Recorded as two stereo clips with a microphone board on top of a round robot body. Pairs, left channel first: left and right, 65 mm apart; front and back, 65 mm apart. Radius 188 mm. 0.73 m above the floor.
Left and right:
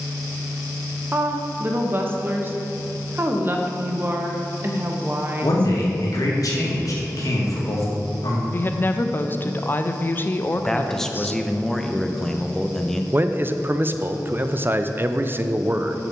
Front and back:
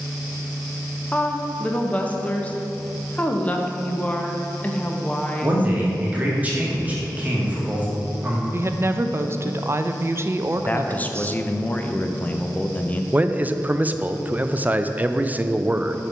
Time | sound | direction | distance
1.1 | a woman speaking | 60° right | 1.2 m
5.4 | a man speaking | 115° left | 1.8 m
8.5 | a woman speaking | 140° left | 0.5 m
10.6 | a man speaking | 15° left | 0.8 m
13.1 | a man speaking | 125° right | 0.6 m